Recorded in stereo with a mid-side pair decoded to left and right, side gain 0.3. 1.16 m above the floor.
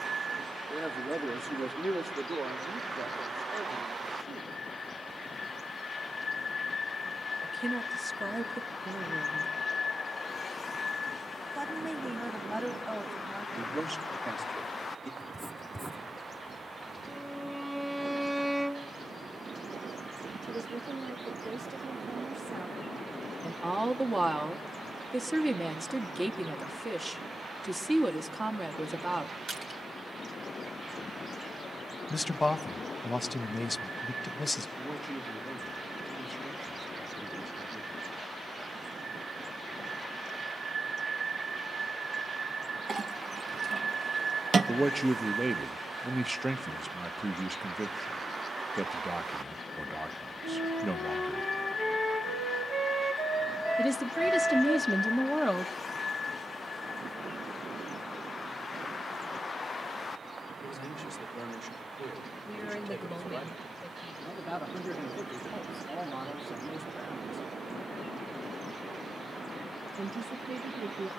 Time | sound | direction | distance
0.7 | a man speaking | 20° right | 1.8 m
7.4 | a woman speaking | 25° right | 1.5 m
11.6 | a woman speaking | 10° right | 2 m
13.6 | a man speaking | 45° right | 2.5 m
15.2 | writing | 25° right | 1.6 m
17.1 | a violin | 5° right | 0.6 m
20.4 | a woman speaking | 60° right | 2 m
23.4 | a woman speaking | 30° right | 1.4 m
29.5 | crushing | 65° right | 2.5 m
32.1 | a man speaking | 30° left | 1.0 m
34.8 | a man speaking | 20° right | 2.5 m
42.9 | a clink | 55° right | 1.0 m
44.7 | a man speaking | 25° right | 0.9 m
50.4 | a flute | 70° right | 3.5 m
53.8 | a woman speaking | 5° right | 0.8 m
60.6 | a man speaking | 65° right | 3 m
62.5 | a woman speaking | 10° right | 1.6 m
64.2 | a man speaking | 25° right | 1.6 m
70.0 | a woman speaking | 70° right | 1.1 m